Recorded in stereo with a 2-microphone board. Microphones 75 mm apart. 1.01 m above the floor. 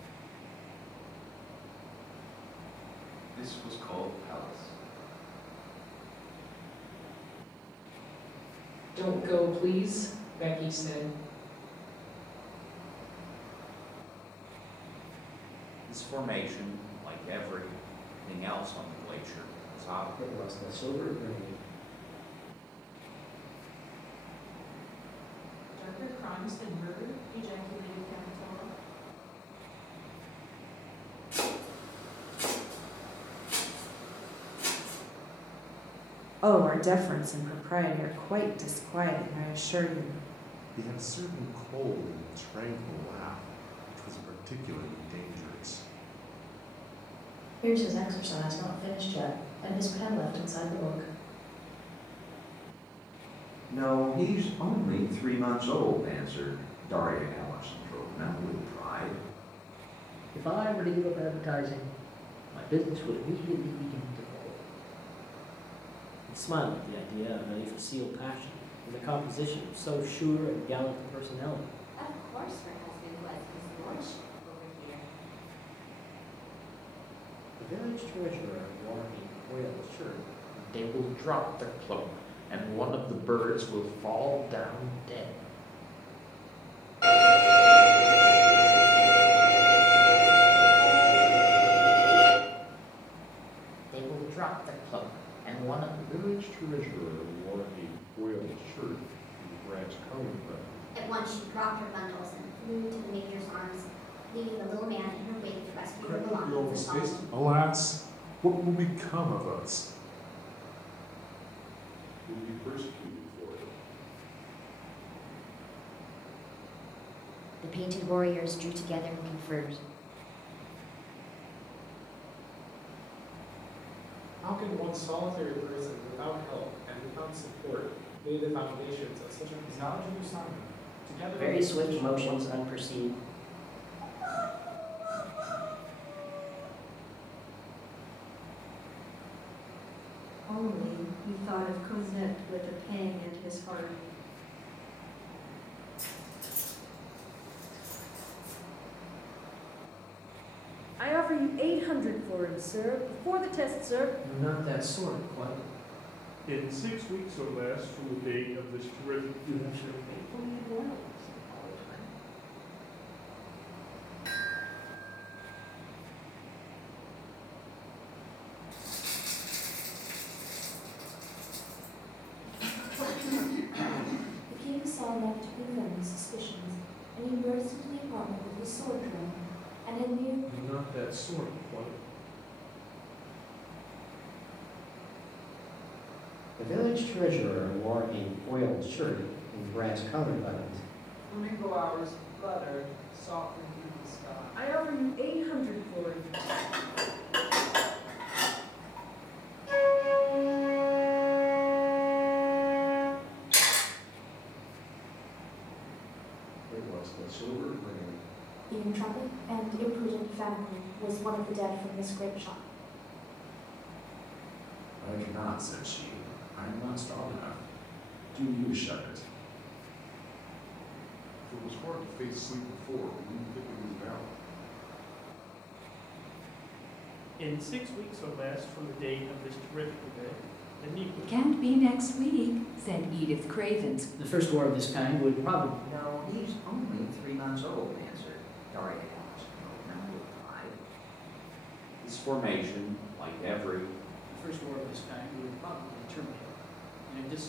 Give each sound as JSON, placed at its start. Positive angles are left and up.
{"t": 3.4, "sound": "a man speaking", "side_deg": -10, "distance_m": 1.4}
{"t": 8.9, "sound": "a woman speaking", "side_deg": 35, "distance_m": 1.6}
{"t": 15.9, "sound": "a man speaking", "side_deg": -40, "distance_m": 0.8}
{"t": 20.2, "sound": "a man speaking", "side_deg": 70, "distance_m": 0.9}
{"t": 25.8, "sound": "a woman speaking", "side_deg": 85, "distance_m": 2.0}
{"t": 31.3, "sound": "chopping", "side_deg": 25, "distance_m": 1.3}
{"t": 36.4, "sound": "a woman speaking", "side_deg": -50, "distance_m": 0.6}
{"t": 40.8, "sound": "a man speaking", "side_deg": -40, "distance_m": 0.6}
{"t": 47.6, "sound": "a woman speaking", "side_deg": 55, "distance_m": 2.0}
{"t": 53.7, "sound": "a man speaking", "side_deg": 45, "distance_m": 0.8}
{"t": 60.4, "sound": "a man speaking", "side_deg": -5, "distance_m": 0.6}
{"t": 66.3, "sound": "a man speaking", "side_deg": 35, "distance_m": 0.5}
{"t": 72.0, "sound": "a woman speaking", "side_deg": 65, "distance_m": 1.6}
{"t": 77.6, "sound": "a man speaking", "side_deg": -35, "distance_m": 0.8}
{"t": 80.7, "sound": "a man speaking", "side_deg": 15, "distance_m": 0.7}
{"t": 87.0, "sound": "a violin", "side_deg": 75, "distance_m": 1.9}
{"t": 93.9, "sound": "a man speaking", "side_deg": 30, "distance_m": 0.8}
{"t": 96.0, "sound": "a man speaking", "side_deg": -15, "distance_m": 0.7}
{"t": 101.0, "sound": "a woman speaking", "side_deg": -55, "distance_m": 1.4}
{"t": 106.0, "sound": "a woman speaking", "side_deg": 25, "distance_m": 1.7}
{"t": 107.3, "sound": "a man speaking", "side_deg": -35, "distance_m": 0.6}
{"t": 112.3, "sound": "a man speaking", "side_deg": -60, "distance_m": 1.6}
{"t": 117.6, "sound": "a woman speaking", "side_deg": 10, "distance_m": 0.5}
{"t": 124.4, "sound": "a man speaking", "side_deg": -55, "distance_m": 1.1}
{"t": 129.7, "sound": "a man speaking", "side_deg": -20, "distance_m": 1.5}
{"t": 131.3, "sound": "a man speaking", "side_deg": -5, "distance_m": 1.0}
{"t": 134.0, "sound": "crying", "side_deg": -55, "distance_m": 1.5}
{"t": 140.5, "sound": "a woman speaking", "side_deg": -65, "distance_m": 1.1}
{"t": 146.0, "sound": "keys jangling", "side_deg": 40, "distance_m": 1.7}
{"t": 151.0, "sound": "a woman speaking", "side_deg": -30, "distance_m": 0.5}
{"t": 154.2, "sound": "a man speaking", "side_deg": -55, "distance_m": 0.7}
{"t": 156.5, "sound": "a man speaking", "side_deg": -40, "distance_m": 0.6}
{"t": 159.4, "sound": "a man speaking", "side_deg": 55, "distance_m": 1.5}
{"t": 164.2, "sound": "a chime", "side_deg": 60, "distance_m": 1.1}
{"t": 168.7, "sound": "crumpling", "side_deg": 80, "distance_m": 1.7}
{"t": 172.5, "sound": "throat clearing", "side_deg": 75, "distance_m": 0.7}
{"t": 174.5, "sound": "a woman speaking", "side_deg": -55, "distance_m": 1.4}
{"t": 180.5, "sound": "a man speaking", "side_deg": -20, "distance_m": 0.5}
{"t": 186.6, "sound": "a man speaking", "side_deg": 65, "distance_m": 1.3}
{"t": 191.2, "sound": "a woman speaking", "side_deg": 65, "distance_m": 2.0}
{"t": 194.6, "sound": "a woman speaking", "side_deg": 45, "distance_m": 1.1}
{"t": 196.3, "sound": "dishes clattering", "side_deg": 20, "distance_m": 1.1}
{"t": 199.7, "sound": "a flute", "side_deg": 15, "distance_m": 1.3}
{"t": 203.5, "sound": "a camera shutter", "side_deg": 40, "distance_m": 1.7}
{"t": 206.7, "sound": "a man speaking", "side_deg": 35, "distance_m": 1.2}
{"t": 208.7, "sound": "a woman speaking", "side_deg": -25, "distance_m": 1.2}
{"t": 215.0, "sound": "a man speaking", "side_deg": -70, "distance_m": 1.7}
{"t": 221.4, "sound": "a man speaking", "side_deg": 20, "distance_m": 0.7}
{"t": 227.4, "sound": "a man speaking", "side_deg": 5, "distance_m": 0.8}
{"t": 231.2, "sound": "a woman speaking", "side_deg": 5, "distance_m": 0.8}
{"t": 234.2, "sound": "a man speaking", "side_deg": 0, "distance_m": 0.7}
{"t": 235.8, "sound": "a man speaking", "side_deg": -55, "distance_m": 0.8}
{"t": 242.0, "sound": "a man speaking", "side_deg": 60, "distance_m": 1.8}
{"t": 244.3, "sound": "a man speaking", "side_deg": 15, "distance_m": 1.0}